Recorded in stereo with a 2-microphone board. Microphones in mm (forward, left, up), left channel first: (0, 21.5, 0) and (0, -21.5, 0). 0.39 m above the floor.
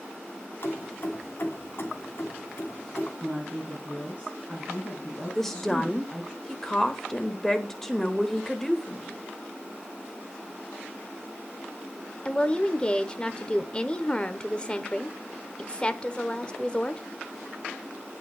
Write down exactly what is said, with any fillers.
This done, he coughed and begged to know what he could do for me. And will you engage not to do any harm to the sentry, except as a last resort?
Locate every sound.
0.6 s keys jangling: 55° left (ahead or behind), 2.5 m
3.2 s a woman speaking: 20° left (ahead or behind), 4.5 m
5.3 s a woman speaking: 10° left (ahead or behind), 1.3 m
12.2 s a woman speaking: 20° left (ahead or behind), 0.9 m